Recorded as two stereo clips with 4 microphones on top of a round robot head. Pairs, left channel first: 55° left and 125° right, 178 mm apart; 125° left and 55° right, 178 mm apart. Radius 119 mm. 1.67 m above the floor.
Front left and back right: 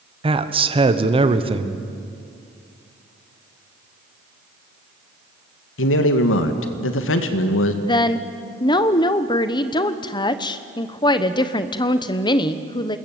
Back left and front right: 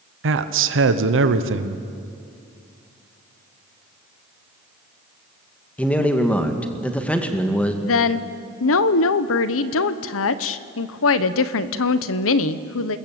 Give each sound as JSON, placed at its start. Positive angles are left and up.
{"t": 0.2, "sound": "a man speaking", "azimuth_deg": -60, "distance_m": 1.3}
{"t": 5.8, "sound": "a man speaking", "azimuth_deg": 40, "distance_m": 2.0}
{"t": 7.8, "sound": "a woman speaking", "azimuth_deg": 125, "distance_m": 1.0}